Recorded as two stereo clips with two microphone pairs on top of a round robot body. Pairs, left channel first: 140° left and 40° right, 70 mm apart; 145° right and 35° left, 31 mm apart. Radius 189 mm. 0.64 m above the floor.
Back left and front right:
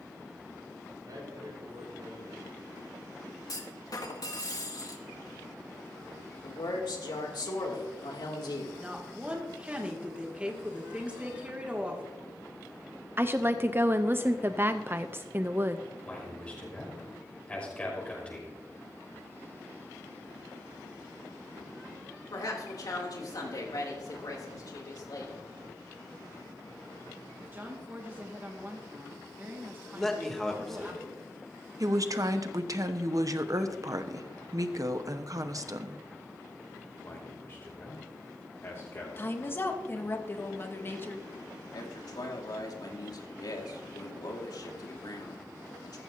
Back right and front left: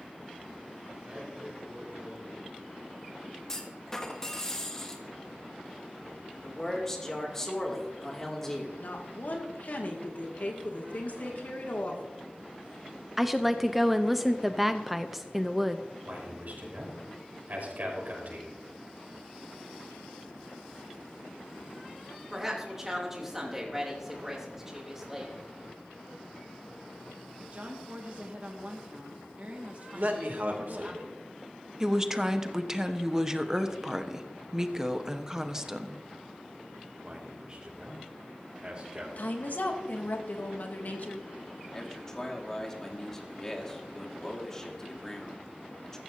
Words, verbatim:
The words jarred sorely on Helen's ear. Not one penny could they pay for the things they carried off. I should like to go and listen to the bagpipes in the wood. Why do you wish to go? Asked Cavalcanti. Perhaps we'll challenge you someday, Reddy, said Grace mischievously. John forges ahead on one front. Let me, however, say, he was trying to pretend he was your Earth party, Miko and Coniston. Why do you wish to go? Asked Cavalcanti. Time is up, interrupted Old Mother Nature. After trial rise by means of gas, when the boat is shipped to the ground,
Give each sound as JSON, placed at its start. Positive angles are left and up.
{"t": 1.1, "sound": "a man speaking", "azimuth_deg": -25, "distance_m": 4.5}
{"t": 3.5, "sound": "a clunk", "azimuth_deg": 140, "distance_m": 2.0}
{"t": 6.4, "sound": "a man speaking", "azimuth_deg": 140, "distance_m": 2.5}
{"t": 8.8, "sound": "a woman speaking", "azimuth_deg": -110, "distance_m": 2.0}
{"t": 13.2, "sound": "a woman speaking", "azimuth_deg": -30, "distance_m": 0.8}
{"t": 16.1, "sound": "a man speaking", "azimuth_deg": 65, "distance_m": 6.0}
{"t": 22.3, "sound": "a woman speaking", "azimuth_deg": 110, "distance_m": 3.0}
{"t": 27.4, "sound": "a woman speaking", "azimuth_deg": 10, "distance_m": 1.8}
{"t": 29.9, "sound": "a man speaking", "azimuth_deg": 50, "distance_m": 2.5}
{"t": 31.8, "sound": "a woman speaking", "azimuth_deg": -30, "distance_m": 1.3}
{"t": 37.0, "sound": "a man speaking", "azimuth_deg": 85, "distance_m": 2.0}
{"t": 39.2, "sound": "a woman speaking", "azimuth_deg": -170, "distance_m": 1.9}
{"t": 41.7, "sound": "a man speaking", "azimuth_deg": 140, "distance_m": 2.5}